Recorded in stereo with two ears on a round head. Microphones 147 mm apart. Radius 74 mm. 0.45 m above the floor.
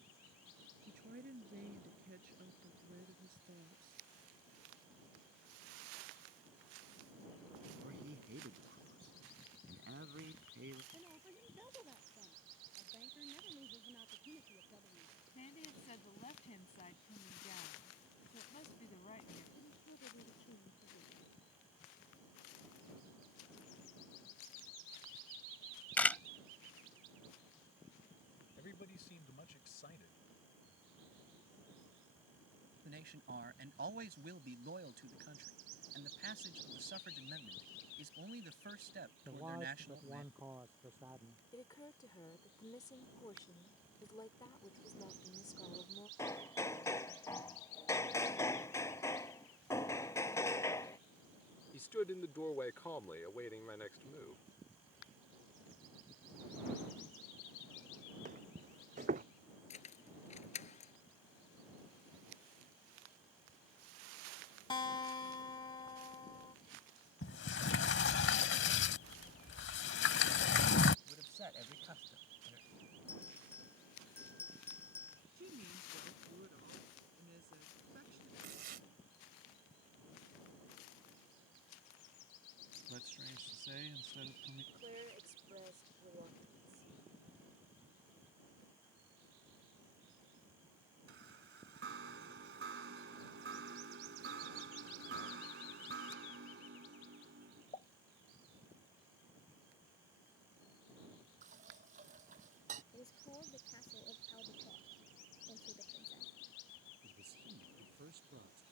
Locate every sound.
0.9 s a woman speaking: 55° right (ahead or behind)
7.8 s a man speaking: 70° right (ahead or behind)
10.9 s a woman speaking: 10° right (ahead or behind)
15.3 s a woman speaking: 40° left (ahead or behind)
19.6 s a woman speaking: 80° left
26.0 s a camera shutter: 10° left (ahead or behind)
28.6 s a man speaking: 55° left (ahead or behind)
32.9 s a man speaking: 65° right (ahead or behind)
39.2 s a man speaking: 15° right (ahead or behind)
41.5 s a woman speaking: 20° left (ahead or behind)
46.2 s hammering: 15° left (ahead or behind)
51.7 s a man speaking: 10° left (ahead or behind)
58.2 s footsteps: 50° right (ahead or behind)
59.7 s keys jangling: 45° left (ahead or behind)
64.7 s a guitar: 30° left (ahead or behind)
67.2 s a sliding door: 75° left (ahead or behind)
71.0 s a man speaking: 20° right (ahead or behind)
73.1 s a bell: 15° left (ahead or behind)
75.4 s a woman speaking: 65° right (ahead or behind)
78.4 s tearing paper: 60° right (ahead or behind)
82.9 s a man speaking: 50° right (ahead or behind)
84.7 s a woman speaking: 40° right (ahead or behind)
91.1 s a chime: 80° right
97.7 s a pop: 35° left (ahead or behind)
101.4 s dishes clattering: 45° right (ahead or behind)
102.9 s a woman speaking: 25° left (ahead or behind)
107.0 s a man speaking: 70° right (ahead or behind)